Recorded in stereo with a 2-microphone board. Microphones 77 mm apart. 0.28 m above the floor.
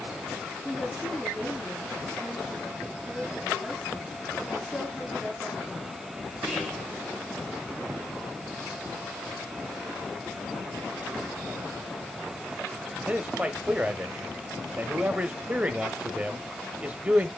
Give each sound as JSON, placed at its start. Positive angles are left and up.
{"t": 0.7, "sound": "a woman speaking", "side_deg": 0, "distance_m": 3.0}
{"t": 6.4, "sound": "whispering", "side_deg": 0, "distance_m": 4.0}
{"t": 13.1, "sound": "a man speaking", "side_deg": -20, "distance_m": 0.9}